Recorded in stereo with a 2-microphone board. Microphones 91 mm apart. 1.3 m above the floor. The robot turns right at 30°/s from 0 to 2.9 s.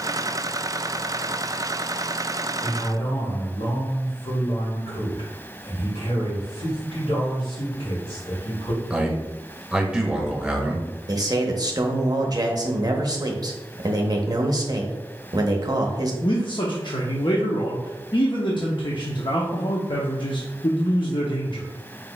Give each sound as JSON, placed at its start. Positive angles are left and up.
{"t": 2.6, "sound": "a man speaking", "side_deg": 90, "distance_m": 2.0}
{"t": 8.9, "sound": "a man speaking", "side_deg": -5, "distance_m": 1.3}
{"t": 11.1, "sound": "a man speaking", "side_deg": -40, "distance_m": 0.8}
{"t": 16.2, "sound": "a man speaking", "side_deg": 55, "distance_m": 0.7}